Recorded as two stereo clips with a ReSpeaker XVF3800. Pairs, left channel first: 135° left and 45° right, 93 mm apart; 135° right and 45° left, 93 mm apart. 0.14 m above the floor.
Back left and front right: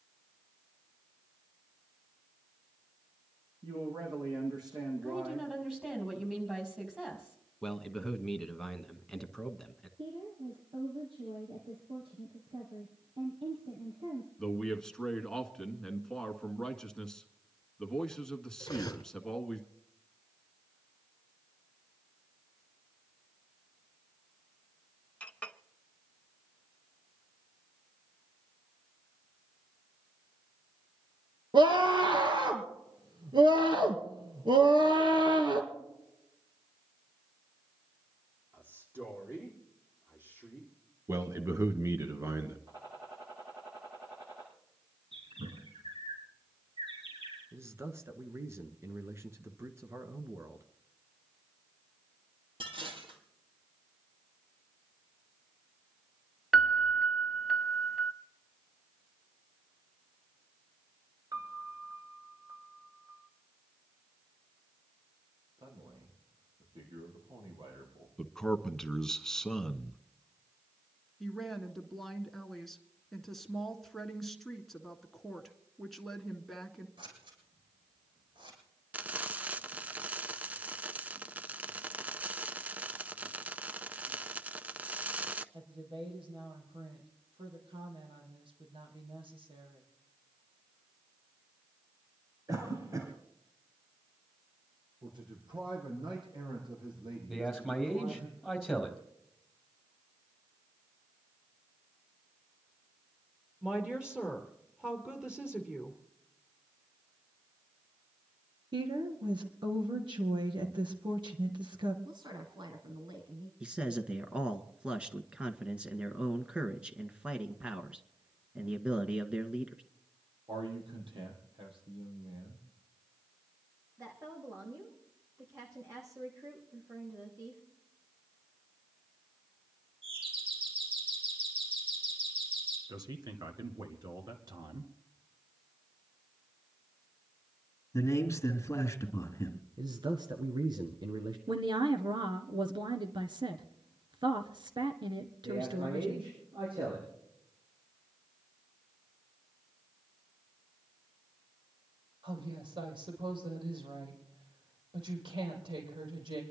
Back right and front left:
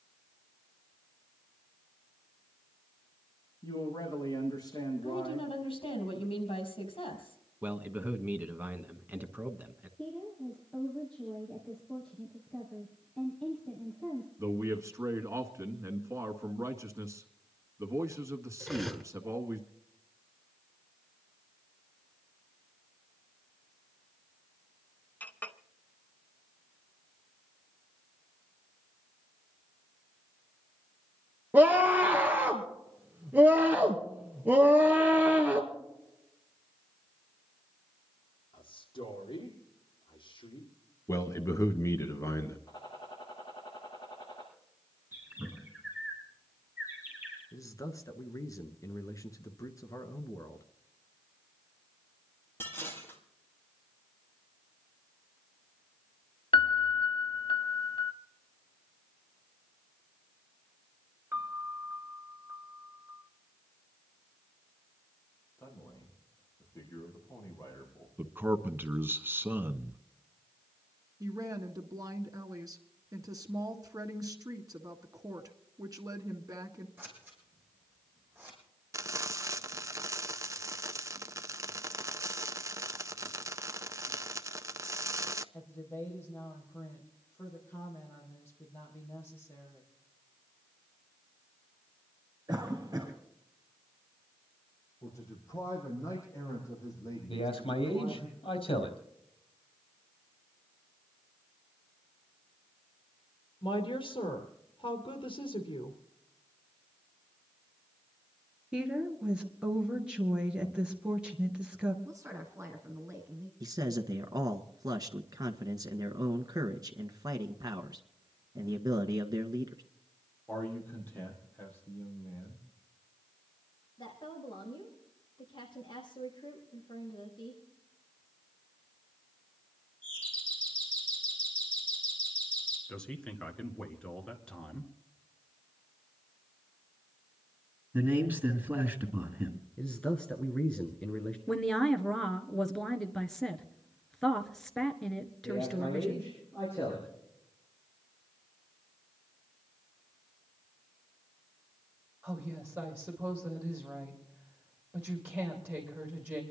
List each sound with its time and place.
3.6 s a man speaking: 90° right, 7 m
5.0 s a woman speaking: 125° right, 5.5 m
7.6 s a man speaking: 60° left, 1.0 m
10.0 s a woman speaking: 55° right, 4 m
14.4 s a man speaking: 55° left, 1.7 m
18.6 s cutlery clinking: 135° left, 1.2 m
25.2 s a clink: 175° right, 0.9 m
31.5 s a scream: 20° right, 2.5 m
38.5 s a man speaking: 110° right, 5.5 m
41.1 s a man speaking: 90° right, 1.8 m
42.7 s a gunshot: 90° right, 10 m
45.1 s a bird: 25° right, 8 m
47.5 s a man speaking: 95° right, 1.6 m
52.6 s dishes clattering: 70° right, 3 m
56.5 s a piano: 135° right, 1.3 m
61.3 s a piano: 10° right, 1.8 m
65.6 s a man speaking: 75° right, 6.5 m
68.2 s a man speaking: 60° left, 1.1 m
71.2 s a woman speaking: 45° left, 1.9 m
77.0 s scissors: 25° right, 7 m
78.9 s frying: 20° left, 0.6 m
85.5 s a woman speaking: 70° right, 5.5 m
92.5 s a cough: 5° right, 3.5 m
95.0 s a man speaking: 80° right, 5.5 m
97.3 s a man speaking: 130° right, 4 m
103.6 s a woman speaking: 125° right, 3 m
108.7 s a woman speaking: 30° right, 2.5 m
112.0 s a woman speaking: 15° right, 5 m
113.6 s a man speaking: 25° left, 1.4 m
120.5 s a man speaking: 65° right, 5.5 m
124.0 s a woman speaking: 100° right, 7.5 m
130.0 s a doorbell: 60° right, 7.5 m
132.9 s a man speaking: 55° right, 2 m
137.9 s a man speaking: 100° left, 2 m
139.8 s a man speaking: 60° right, 1.7 m
141.5 s a woman speaking: 50° right, 1.9 m
145.4 s a man speaking: 70° right, 7.5 m
152.2 s a woman speaking: 25° right, 7 m